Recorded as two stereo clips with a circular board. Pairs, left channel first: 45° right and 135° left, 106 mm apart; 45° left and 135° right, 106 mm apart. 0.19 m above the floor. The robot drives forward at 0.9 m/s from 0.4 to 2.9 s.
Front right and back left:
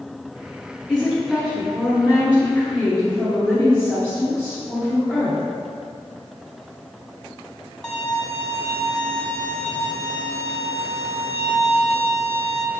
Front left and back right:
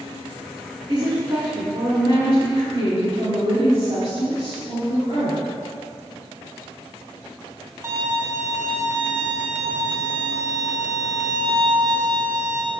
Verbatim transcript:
Is it flettering for a man to be created from a living substance or from earth?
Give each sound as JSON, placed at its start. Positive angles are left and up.
{"t": 0.9, "sound": "a woman speaking", "azimuth_deg": -120, "distance_m": 1.9}
{"t": 7.8, "sound": "a violin", "azimuth_deg": -115, "distance_m": 1.1}